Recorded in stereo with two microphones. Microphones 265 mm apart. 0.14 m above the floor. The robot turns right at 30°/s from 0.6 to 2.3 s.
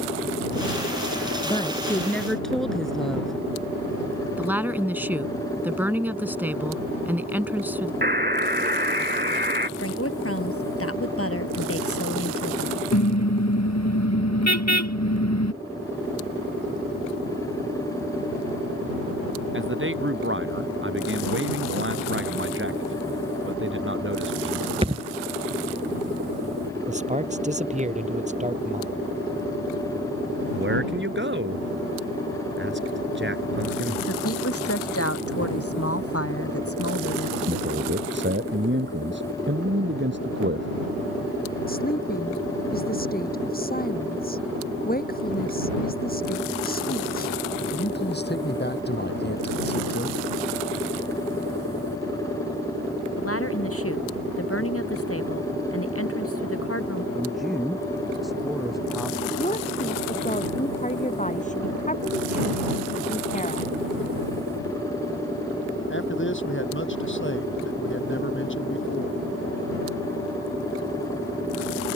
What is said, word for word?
But he had never told his love. The ladder in the chute, the burning of the stable, and the entrance to the... Sprinkle with crumbs, dot with butter, and bake slowly and quickly. As the day grew brighter, I began waving the last rag of my jacket, but they did not notice me. The sparks disappeared into its dark maw. "Where can you go?" asked Jack Pumpkin. Her feet were stretched out toward a small fire that smoldered. David sat in the entrance and leaned against the cliff. "Sleeping is the state of silence. Wakefulness is the state of speech. Can you please take me back to my aunt, sister?" The ladder in the chute, the burning of the stable, and the entrance to the card room. In June, explorers top. Your sleep as well as any part of your body should be properly treated and taken care of. After this, we had much to say that we had never mentioned before.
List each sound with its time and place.
1.4 s a woman speaking: 20° left (ahead or behind); by 3.3 s centre (ahead or behind)
4.4 s a woman speaking: 5° right (ahead or behind)
8.0 s a buzzer: 40° right (ahead or behind)
9.8 s a woman speaking: 60° left (ahead or behind)
12.9 s a car horn: 85° left
19.5 s a man speaking: 50° right (ahead or behind)
24.8 s a thud: 25° right (ahead or behind)
26.9 s a man speaking: 25° right (ahead or behind)
30.5 s a man speaking: 45° right (ahead or behind)
34.1 s a woman speaking: 60° left (ahead or behind)
37.4 s a man speaking: 45° right (ahead or behind)
41.7 s a woman speaking: 35° left (ahead or behind)
47.7 s a man speaking: 40° left (ahead or behind)
53.2 s a woman speaking: 60° left (ahead or behind)
57.1 s a man speaking: centre (ahead or behind)
59.4 s a woman speaking: 30° left (ahead or behind)
65.9 s a man speaking: 50° left (ahead or behind)